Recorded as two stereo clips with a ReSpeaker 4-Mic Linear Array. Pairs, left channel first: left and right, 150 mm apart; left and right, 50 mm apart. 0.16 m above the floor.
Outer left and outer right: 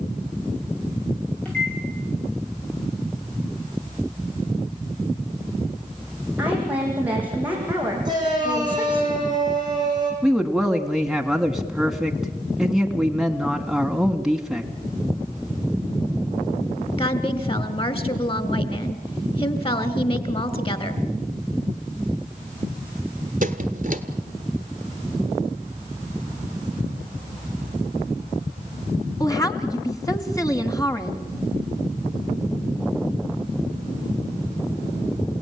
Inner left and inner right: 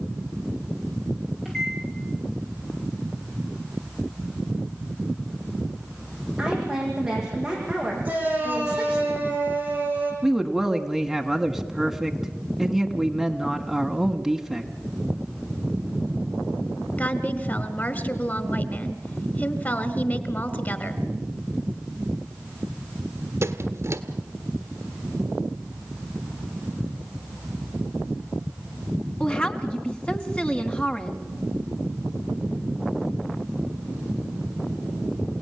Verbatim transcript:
I planted the mesh in that tower. We would willingly have others perfect, and yet we mend not our own defect. God big fella, master belong white man. Him fella, he make 'em all together. Oh, how could you be so silly and horrid?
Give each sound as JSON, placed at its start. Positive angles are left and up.
{"t": 1.4, "sound": "a microwave", "side_deg": 10, "distance_m": 9.0}
{"t": 6.4, "sound": "a woman speaking", "side_deg": -10, "distance_m": 9.5}
{"t": 8.1, "sound": "a shout", "side_deg": -30, "distance_m": 8.5}
{"t": 10.2, "sound": "a man speaking", "side_deg": -5, "distance_m": 1.6}
{"t": 17.0, "sound": "a woman speaking", "side_deg": 40, "distance_m": 1.8}
{"t": 23.4, "sound": "a squeak", "side_deg": -65, "distance_m": 1.3}
{"t": 29.2, "sound": "a woman speaking", "side_deg": 25, "distance_m": 1.5}